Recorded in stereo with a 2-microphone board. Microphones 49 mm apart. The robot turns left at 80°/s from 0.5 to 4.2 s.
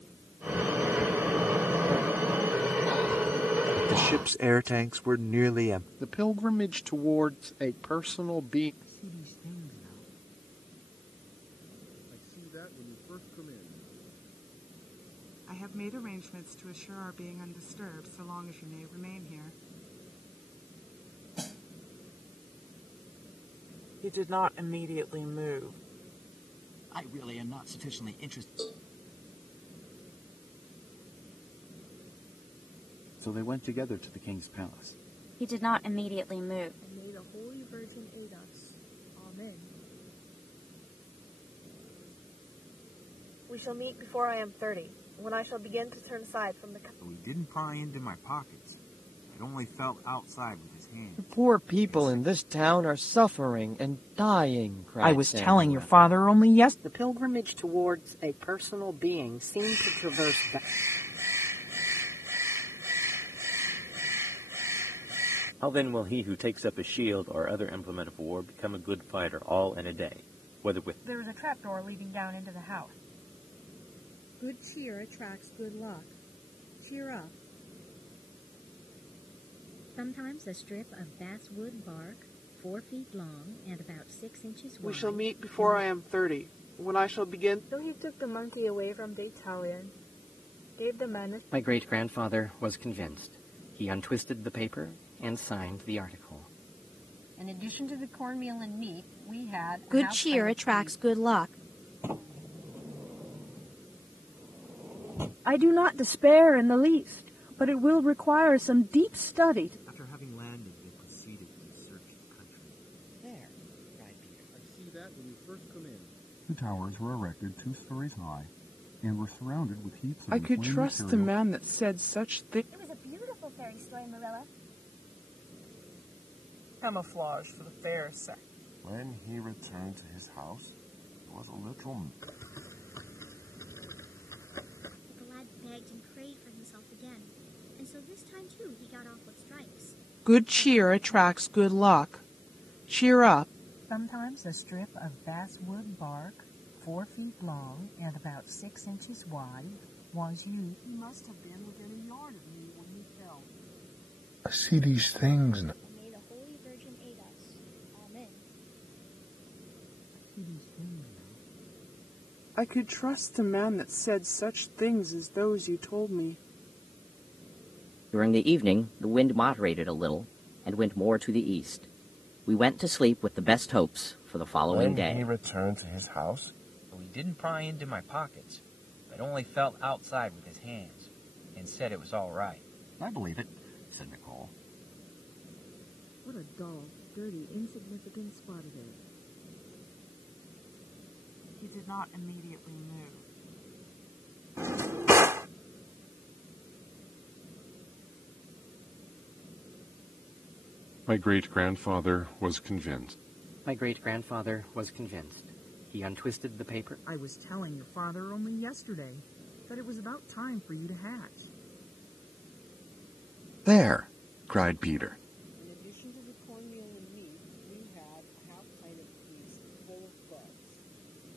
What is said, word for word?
The ship's air tanks were nearly empty. The pilgrimage towards a personal being. I have made arrangements to assure our being undisturbed so long as you may remain here. He did not immediately move. I really am not sufficiently interested. So they went together to the king's palace. He did not immediately move. And may the Holy Virgin aid us. Amen. We shall meet before I am thirty, when I shall begin to turn aside from the... So he didn't pry into my pockets. It only felt outside with his hand. The poor people in this town are suffering and dying, I was Samuel. telling your father only yes. The pilgrimage towards a personal being seemed to traverse... How then will he who takes up a shield or other implement of war become a good fighter all in a day, whether with... There is a trapdoor leading down into the house. Good cheer attracts good luck. Cheer up. Sometimes a strip of basswood bark, four feet long and about six inches wide. We shall meet before I am thirty, when I shall begin... So he took the monkey away from the Italian, gave the men... My great-grandfather was convinced. He untwisted the paper and signed the article. In addition to the cornmeal and meat, we had... Good cheer attracts good luck. I do not despair in the least, but it will require some deep study. After having landed, they proceeded to search the country. There, cried Peter. I see that when you first come in. The towers were erected two stories high, and were surrounded with heaps of... I could trust material. The man that said such things. It was a beautiful fairy story, Marilla. Camouflage for the fair sex. When he returned to his house, there was a little... The lad begged and prayed for himself again, and so this time too he got off with stripes. Good cheer attracts good luck. Cheer up. Sometimes a strip of basswood bark, four feet long and about six inches wide, was used. He must have been within a yard of me when he fell. I see these things now. May the Holy Virgin aid us. Amen. I see these things now. I could trust the man that said such things as those you told me. During the evening, the wind moderated a little and went more to the east. We went to sleep with the best hopes for the following when day. When he returned to his house, he didn't pry into my pockets, but only felt outside with his hands and said it was all right. I believe it, said Nicole. What a dull, dirty, insignificant spot it is. He did not immediately move. My great-grandfather was convinced. My great-grandfather was convinced. He untwisted the paper. I was telling your father only yesterday that it was about time for you to hatch. There, cried Peter. In addition to the cornmeal and meat, we had a half pint of grease full of bugs.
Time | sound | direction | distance
3.8 | a man speaking | 90° right | ?
6.0 | a woman speaking | 10° left (ahead or behind) | ?
8.8 | a man speaking | 45° left (ahead or behind) | ?
12.1 | a man speaking | 70° left (ahead or behind) | ?
15.5 | a woman speaking | 15° right (ahead or behind) | ?
21.4 | a snare drum | 5° left (ahead or behind) | ?
24.0 | a woman speaking | 45° right (ahead or behind) | ?
26.9 | a man speaking | centre (ahead or behind) | ?
28.6 | a cowbell | 5° right (ahead or behind) | ?
33.2 | a man speaking | 50° left (ahead or behind) | ?
35.4 | a woman speaking | 20° left (ahead or behind) | ?
36.8 | a woman speaking | 70° left (ahead or behind) | ?
43.5 | a woman speaking | 55° right (ahead or behind) | ?
47.0 | a man speaking | 65° left (ahead or behind) | ?
51.2 | a man speaking | 25° right (ahead or behind) | ?
55.0 | a woman speaking | 30° left (ahead or behind) | ?
56.8 | a woman speaking | 45° right (ahead or behind) | ?
59.6 | a bird | 70° right (ahead or behind) | ?
65.6 | a man speaking | 50° right (ahead or behind) | ?
71.0 | a woman speaking | 55° right (ahead or behind) | ?
74.4 | a woman speaking | 65° left (ahead or behind) | ?
80.0 | a woman speaking | 15° left (ahead or behind) | ?
84.8 | a woman speaking | 20° left (ahead or behind) | ?
87.7 | a woman speaking | 70° left (ahead or behind) | ?
91.5 | a man speaking | 30° left (ahead or behind) | ?
97.4 | a woman speaking | 30° right (ahead or behind) | ?
99.9 | a woman speaking | 10° right (ahead or behind) | ?
102.0 | a sliding door | 45° right (ahead or behind) | ?
105.5 | a woman speaking | 45° right (ahead or behind) | ?
109.9 | a man speaking | 50° left (ahead or behind) | ?
113.2 | a man speaking | 5° left (ahead or behind) | ?
114.5 | a man speaking | 5° right (ahead or behind) | ?
116.5 | a man speaking | 40° left (ahead or behind) | ?
120.3 | a woman speaking | 30° right (ahead or behind) | ?
122.7 | a woman speaking | 55° right (ahead or behind) | ?
126.8 | a woman speaking | 65° right (ahead or behind) | ?
128.8 | a man speaking | 55° right (ahead or behind) | ?
132.2 | a bird | 75° left (ahead or behind) | ?
135.1 | a woman speaking | 5° right (ahead or behind) | ?
140.3 | a woman speaking | 10° left (ahead or behind) | ?
143.9 | a woman speaking | 80° left | ?
150.8 | a woman speaking | 80° left | ?
154.4 | a man speaking | 35° right (ahead or behind) | ?
155.8 | a woman speaking | 10° left (ahead or behind) | ?
160.2 | a man speaking | 35° left (ahead or behind) | ?
162.6 | a woman speaking | 60° left (ahead or behind) | ?
168.1 | a man speaking | 5° left (ahead or behind) | ?
174.7 | a man speaking | 50° right (ahead or behind) | ?
176.9 | a man speaking | 25° right (ahead or behind) | ?
183.0 | a man speaking | 35° right (ahead or behind) | ?
186.2 | a woman speaking | 65° left (ahead or behind) | ?
191.6 | a woman speaking | 50° left (ahead or behind) | ?
194.6 | a drawer | 60° right (ahead or behind) | ?
201.1 | a man speaking | 20° right (ahead or behind) | ?
203.7 | a man speaking | 40° right (ahead or behind) | ?
207.1 | a woman speaking | 70° left (ahead or behind) | ?
213.7 | a man speaking | 25° right (ahead or behind) | ?
215.6 | a woman speaking | 50° left (ahead or behind) | ?